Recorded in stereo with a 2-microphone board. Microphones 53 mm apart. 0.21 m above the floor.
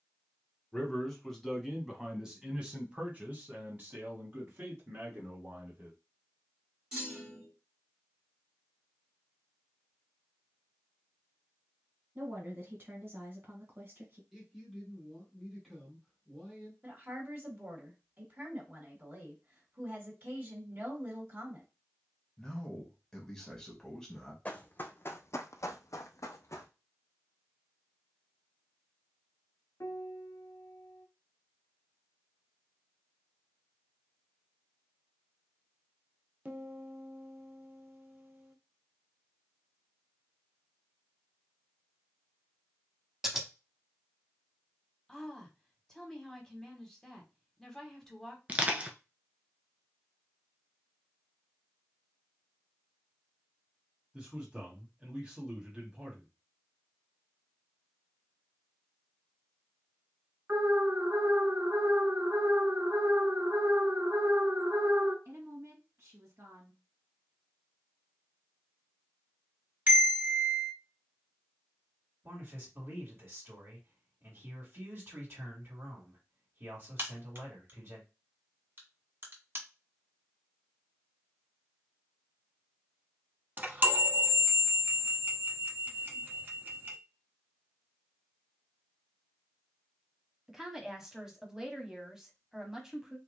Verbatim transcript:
Rivers was dug in behind this innocent purchase and sale in good faith Maginot line of his. No wonder that he turned his eyes upon the cloistered keep. If you didn't want me to come, why in... But it harbors a boarder, a permanent one, I believe, who has occasioned no little comment. No, at least I suppose not. Ah, tell me how I can manage that. And if I have to walk... This was done, and we saluted and parted. In a moment, she was gone. Boniface believed this story, and he refused to return to Rome. He also sent a letter to Gen... The comet asters of later years are a much improved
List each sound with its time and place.
0.7 s a man speaking: 5° left (ahead or behind), 1.7 m; by 5.9 s 45° right (ahead or behind), 2 m
6.9 s a clunk: 10° right (ahead or behind), 3 m
12.2 s a woman speaking: 40° right (ahead or behind), 1.5 m
14.3 s a man speaking: centre (ahead or behind), 2.5 m
16.8 s a woman speaking: 35° right (ahead or behind), 1.7 m
22.4 s a man speaking: 10° left (ahead or behind), 1.2 m
24.4 s running footsteps: 30° left (ahead or behind), 0.8 m; by 26.7 s 60° left (ahead or behind), 0.9 m
29.8 s a piano: 70° left (ahead or behind), 0.8 m
36.5 s a piano: 35° right (ahead or behind), 1.0 m
43.2 s scissors: 5° right (ahead or behind), 0.9 m
45.1 s a woman speaking: 10° left (ahead or behind), 1.2 m
48.5 s crushing: 25° right (ahead or behind), 0.8 m
54.1 s a man speaking: 20° right (ahead or behind), 1.4 m
60.5 s an alarm: 45° right (ahead or behind), 3 m
65.2 s a woman speaking: 60° right (ahead or behind), 2 m
69.9 s a bell: 35° right (ahead or behind), 1.2 m
72.2 s a man speaking: 50° right (ahead or behind), 2 m
77.0 s a crack: 40° right (ahead or behind), 1.3 m
83.6 s a chime: 35° right (ahead or behind), 0.7 m
90.5 s a woman speaking: 10° right (ahead or behind), 1.0 m